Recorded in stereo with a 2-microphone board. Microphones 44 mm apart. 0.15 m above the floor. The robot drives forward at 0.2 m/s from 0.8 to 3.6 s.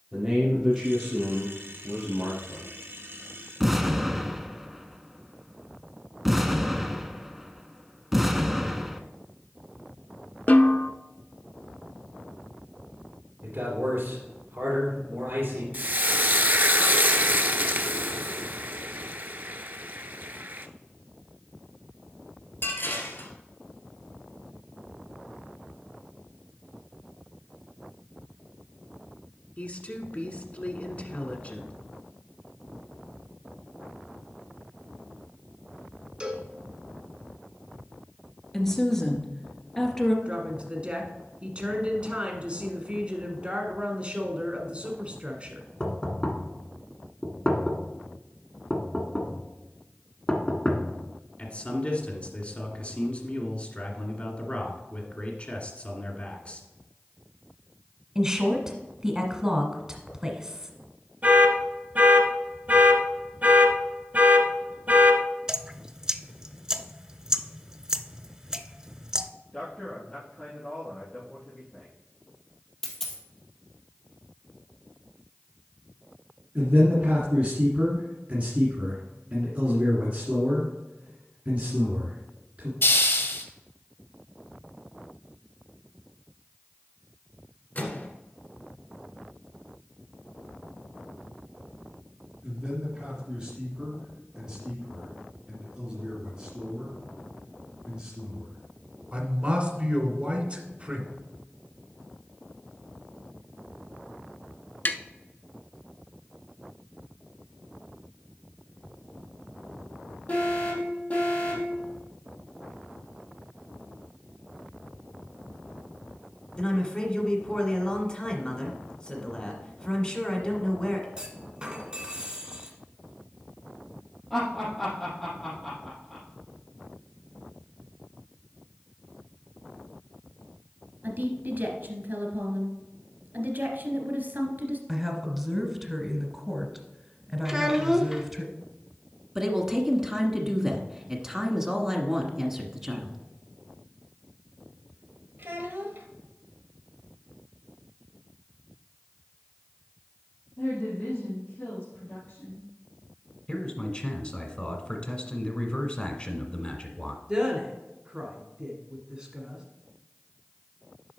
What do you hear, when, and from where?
0.1 s a man speaking: 15° right (ahead or behind), 3 m; by 2.7 s 10° right (ahead or behind), 3.5 m
3.6 s an explosion: 10° right (ahead or behind), 0.7 m
10.5 s a snare drum: 45° left (ahead or behind), 0.6 m
13.4 s a man speaking: 55° right (ahead or behind), 3 m
15.7 s frying: 50° right (ahead or behind), 0.5 m
22.6 s dishes clattering: 60° left (ahead or behind), 2 m
29.6 s a woman speaking: 35° left (ahead or behind), 1.2 m
36.2 s a cowbell: 25° right (ahead or behind), 1.1 m
38.5 s a woman speaking: 10° left (ahead or behind), 1.9 m
40.2 s a woman speaking: 30° right (ahead or behind), 1.1 m
45.8 s knocking: 20° left (ahead or behind), 1.5 m
51.4 s a man speaking: 30° left (ahead or behind), 1.8 m
58.1 s a woman speaking: 15° right (ahead or behind), 1.4 m
61.2 s an alarm: 45° right (ahead or behind), 1.4 m
65.5 s dripping: 15° right (ahead or behind), 0.5 m
69.5 s a man speaking: 25° left (ahead or behind), 3.5 m
72.8 s a dropped coin: 5° left (ahead or behind), 1.8 m
76.5 s a man speaking: 35° right (ahead or behind), 1.7 m
82.8 s a hiss: 70° left (ahead or behind), 1.3 m
87.8 s a microwave: 40° left (ahead or behind), 1.5 m
92.4 s a man speaking: 25° right (ahead or behind), 2 m
99.1 s a man speaking: 30° right (ahead or behind), 1.9 m
104.8 s tapping: 50° left (ahead or behind), 0.5 m
110.3 s an alarm: 35° left (ahead or behind), 3.5 m
116.6 s a man speaking: 20° left (ahead or behind), 1.6 m
121.2 s a clunk: 25° right (ahead or behind), 1.5 m
124.3 s laughter: 5° left (ahead or behind), 4 m
131.0 s a woman speaking: 55° right (ahead or behind), 1.9 m
134.9 s a woman speaking: 5° right (ahead or behind), 1.1 m
137.4 s a child speaking: 15° right (ahead or behind), 0.7 m
139.3 s a woman speaking: 15° right (ahead or behind), 1.3 m
145.4 s a child speaking: 70° right (ahead or behind), 1.8 m
150.6 s a woman speaking: 40° left (ahead or behind), 4 m
153.5 s a man speaking: 25° left (ahead or behind), 1.3 m
157.3 s a woman speaking: 25° right (ahead or behind), 1.2 m